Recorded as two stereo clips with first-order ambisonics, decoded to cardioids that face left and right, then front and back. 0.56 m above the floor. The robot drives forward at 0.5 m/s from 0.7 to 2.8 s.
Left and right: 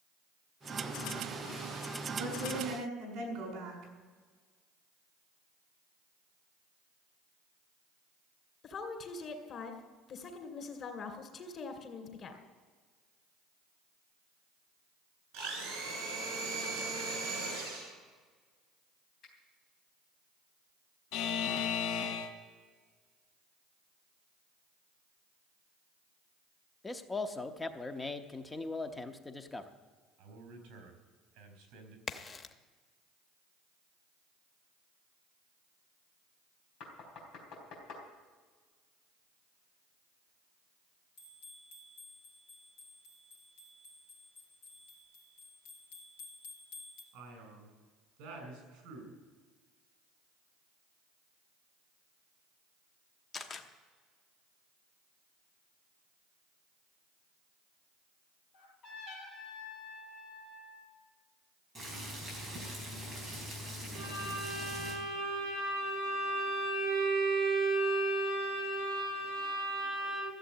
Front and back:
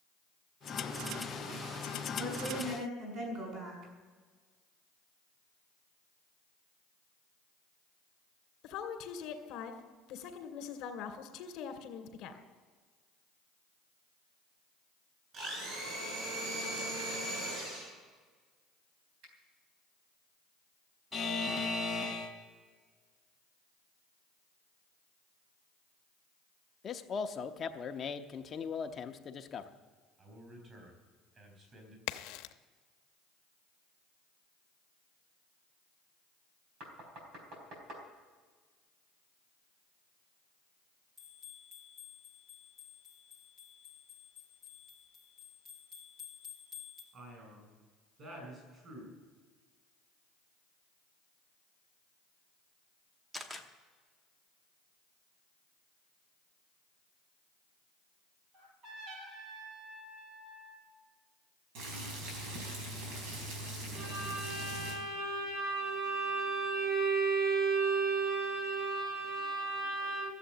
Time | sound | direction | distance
2.2 | a woman speaking | 140° right | 5.5 m
8.6 | a woman speaking | 35° left | 2 m
15.3 | a blender | 125° right | 8 m
19.2 | a finger snap | 145° left | 3.5 m
21.1 | a buzzer | 85° left | 2 m
26.8 | a man speaking | 25° left | 0.7 m
30.2 | a man speaking | 120° right | 4.5 m
32.1 | a crack | 20° left | 0.6 m
36.8 | knocking | 135° left | 4 m
41.2 | a bell | 95° left | 2 m
47.1 | a man speaking | 125° right | 5.5 m
53.3 | a camera shutter | 105° left | 0.9 m
58.5 | a trumpet | 140° left | 6 m
61.8 | boiling | 175° right | 4.5 m
64.0 | a violin | 115° right | 8.5 m